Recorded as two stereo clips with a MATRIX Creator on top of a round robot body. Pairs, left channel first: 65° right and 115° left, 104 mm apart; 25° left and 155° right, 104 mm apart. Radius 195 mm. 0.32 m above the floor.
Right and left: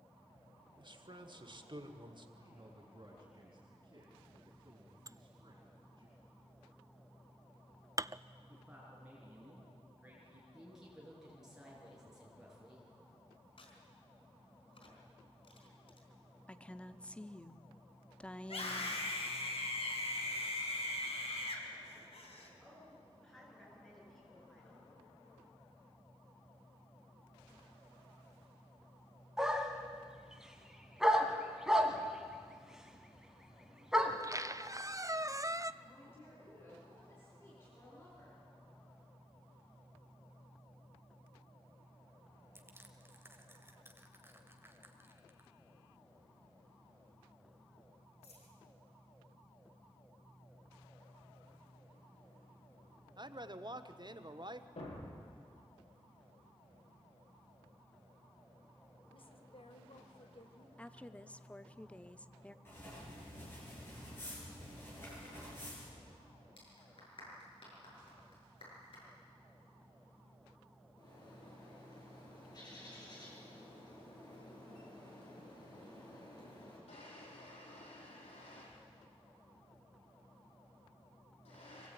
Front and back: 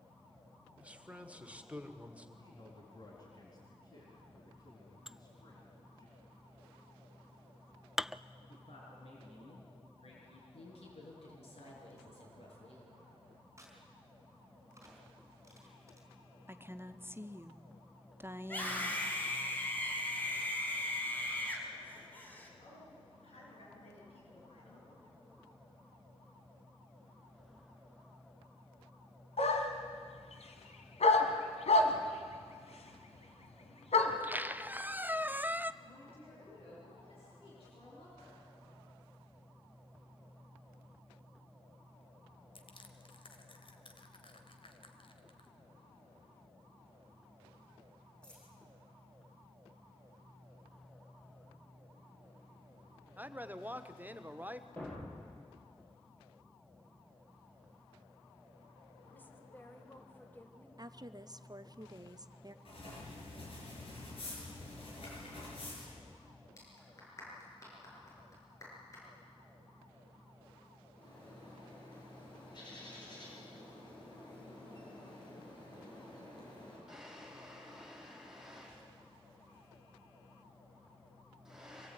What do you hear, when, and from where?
0.8 s a man speaking: 130° left, 2.0 m
2.4 s a man speaking: 65° left, 4.5 m
5.1 s dishes clattering: 120° left, 0.5 m
8.4 s a man speaking: 40° left, 6 m
10.5 s a woman speaking: 25° left, 8 m
13.6 s a crack: 95° right, 4.5 m
16.5 s a woman speaking: 130° right, 1.1 m
18.4 s a scream: 50° right, 5 m
22.6 s a woman speaking: 15° left, 9 m
29.4 s a dog barking: 30° left, 1.8 m
34.1 s a squeak: 140° left, 0.8 m
35.8 s a woman speaking: straight ahead, 5.5 m
42.5 s crushing: 50° left, 2 m
48.2 s a dropped coin: 55° right, 5.5 m
53.2 s a man speaking: 135° left, 1.4 m
54.8 s a thud: 50° right, 6.5 m
59.1 s a woman speaking: 50° right, 2.5 m
60.8 s a woman speaking: 140° right, 1.0 m
62.6 s writing: straight ahead, 8.5 m
66.6 s a clap: 35° right, 7.5 m
71.0 s a bird: 20° right, 7.5 m
76.9 s a drawer: 75° right, 5.5 m